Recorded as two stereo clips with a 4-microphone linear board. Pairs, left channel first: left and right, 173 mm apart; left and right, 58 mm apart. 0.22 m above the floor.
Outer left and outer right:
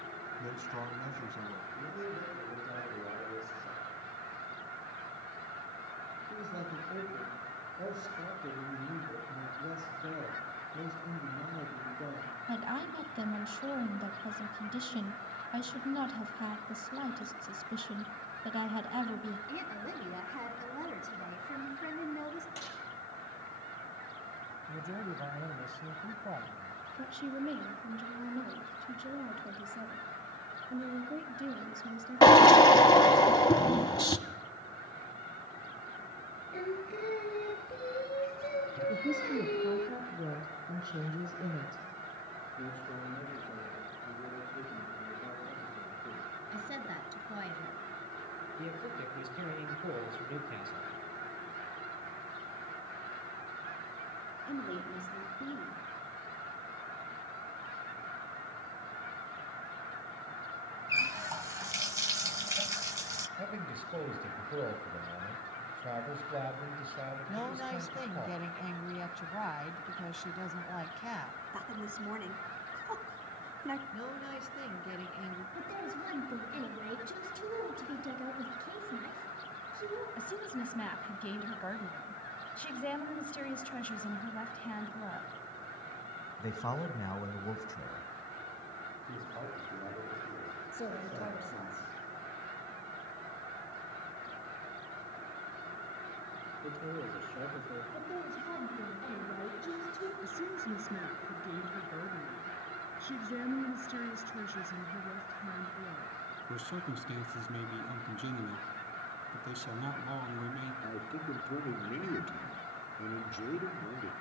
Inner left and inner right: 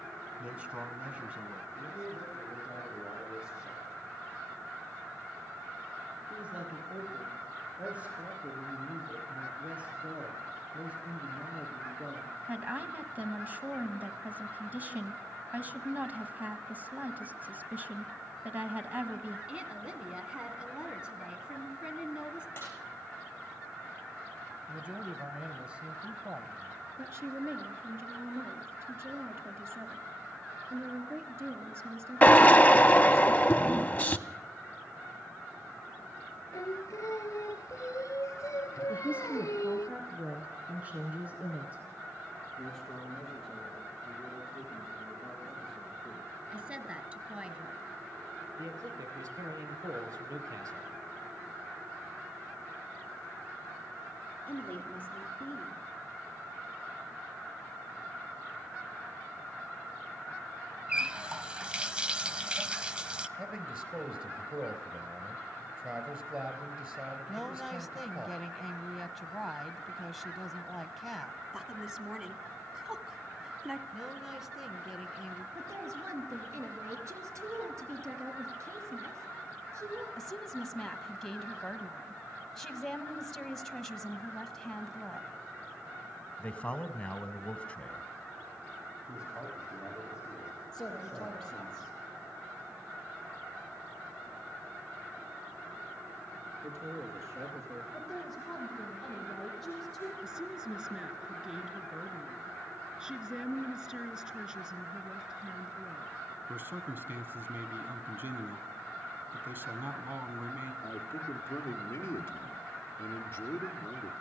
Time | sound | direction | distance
0.4 | a man speaking | 25° right (ahead or behind) | 1.3 m
1.8 | a man speaking | 20° right (ahead or behind) | 8.5 m
6.3 | a man speaking | 25° right (ahead or behind) | 5.5 m
12.5 | a woman speaking | 30° right (ahead or behind) | 1.6 m
19.5 | a woman speaking | 15° right (ahead or behind) | 2.5 m
22.6 | a snare drum | 40° left (ahead or behind) | 9.5 m
24.7 | a man speaking | 20° right (ahead or behind) | 1.0 m
27.0 | a woman speaking | 45° right (ahead or behind) | 3 m
32.2 | a drill | 25° left (ahead or behind) | 1.0 m
36.5 | singing | 65° left (ahead or behind) | 1.2 m
38.9 | a woman speaking | 25° right (ahead or behind) | 2.5 m
42.6 | a man speaking | 10° left (ahead or behind) | 7 m
46.5 | a woman speaking | 25° right (ahead or behind) | 3 m
48.6 | a man speaking | 70° right (ahead or behind) | 5.5 m
54.5 | a woman speaking | 30° left (ahead or behind) | 4.5 m
60.9 | a running tap | 20° right (ahead or behind) | 0.6 m
63.4 | a man speaking | 30° right (ahead or behind) | 3 m
67.3 | a woman speaking | centre (ahead or behind) | 1.0 m
71.5 | a woman speaking | 10° right (ahead or behind) | 1.4 m
73.9 | a woman speaking | 5° right (ahead or behind) | 2.5 m
75.5 | a woman speaking | 60° right (ahead or behind) | 4 m
80.2 | a woman speaking | 10° left (ahead or behind) | 1.5 m
86.4 | a man speaking | 20° left (ahead or behind) | 1.3 m
89.0 | a man speaking | 25° right (ahead or behind) | 7 m
90.7 | a woman speaking | 15° left (ahead or behind) | 7 m
96.6 | a man speaking | 60° right (ahead or behind) | 3.5 m
97.9 | a woman speaking | 5° left (ahead or behind) | 6.5 m
100.2 | a woman speaking | 15° right (ahead or behind) | 2.5 m
106.5 | a man speaking | 40° right (ahead or behind) | 1.6 m
110.8 | a man speaking | 40° left (ahead or behind) | 2.5 m